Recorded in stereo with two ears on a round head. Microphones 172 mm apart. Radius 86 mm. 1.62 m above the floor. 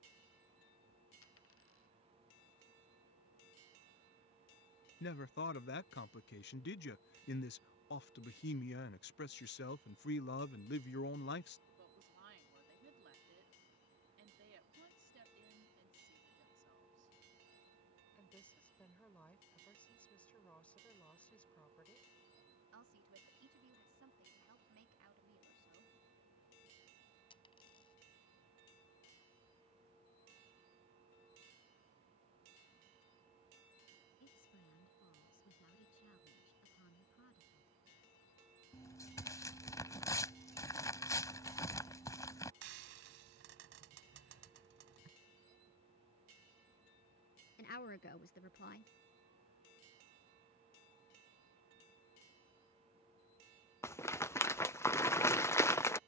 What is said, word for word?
Never thought of that complication, did you, in this off to Bohemia and express yourself and free love and live your own life? The boat was lying where they had left it, and they at once stepped in and seated themselves. And this has been her life ever since Mister Rossiter lost his property? I'll see to it that each of you has something to help make out a meal or so. Its brand falls without a challenge upon the prodigal. An hour ago was the reply.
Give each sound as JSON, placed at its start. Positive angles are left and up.
{"t": 1.2, "sound": "a dropped coin", "side_deg": 75}
{"t": 5.0, "sound": "a man speaking", "side_deg": 60}
{"t": 11.7, "sound": "a woman speaking", "side_deg": -65}
{"t": 18.1, "sound": "a woman speaking", "side_deg": 5}
{"t": 22.7, "sound": "a woman speaking", "side_deg": -85}
{"t": 27.3, "sound": "a dropped coin", "side_deg": 30}
{"t": 34.2, "sound": "a woman speaking", "side_deg": 70}
{"t": 38.7, "sound": "tearing paper", "side_deg": 20}
{"t": 42.6, "sound": "frying", "side_deg": -75}
{"t": 47.6, "sound": "a woman speaking", "side_deg": 50}
{"t": 53.8, "sound": "a rattle", "side_deg": 15}